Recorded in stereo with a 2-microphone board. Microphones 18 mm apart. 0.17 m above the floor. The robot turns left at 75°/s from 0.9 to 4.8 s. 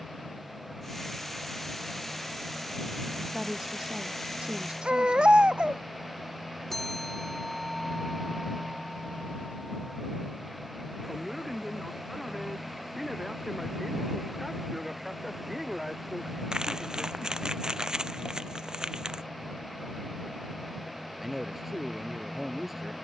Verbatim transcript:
That is to say, seems certain. Vermögenden aus aller Welt, viele Werke maltesischen Staatsbürgerschaft als Gegenleistung zugesetzt. I noticed too when you were home Easter.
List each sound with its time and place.
3.3 s a woman speaking: 10° right; by 5.4 s 120° right
4.8 s a baby crying: 80° right
6.7 s a bell: 10° left (ahead or behind)
11.0 s a man speaking: 15° right (ahead or behind)
16.5 s crumpling: 45° right (ahead or behind)
21.2 s a man speaking: 15° right (ahead or behind)